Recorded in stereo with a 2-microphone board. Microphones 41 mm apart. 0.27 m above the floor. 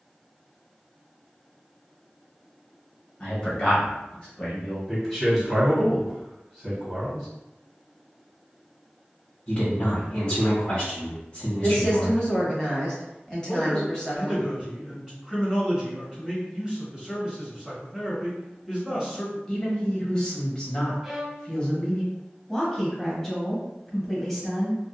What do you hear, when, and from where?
3.2 s a man speaking: 25° left (ahead or behind), 0.9 m
4.9 s a man speaking: 5° left (ahead or behind), 1.7 m
9.5 s a woman speaking: 25° left (ahead or behind), 1.5 m
11.6 s a woman speaking: 20° left (ahead or behind), 0.9 m
13.4 s a man speaking: 20° right (ahead or behind), 1.3 m
19.5 s a man speaking: 25° left (ahead or behind), 1.0 m
21.0 s a violin: 5° right (ahead or behind), 0.5 m
22.5 s a woman speaking: 10° left (ahead or behind), 1.5 m